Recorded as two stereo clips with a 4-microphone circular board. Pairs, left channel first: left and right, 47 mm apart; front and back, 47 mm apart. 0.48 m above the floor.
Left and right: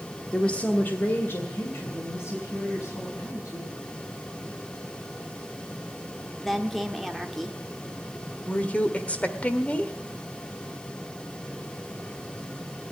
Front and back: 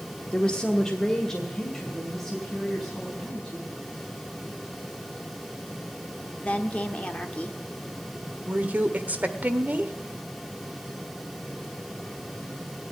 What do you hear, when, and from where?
0.3 s a woman speaking: 30° left, 1.2 m; by 3.8 s 85° left, 5.5 m
6.4 s a woman speaking: 5° left, 1.4 m
8.4 s a woman speaking: 140° left, 1.5 m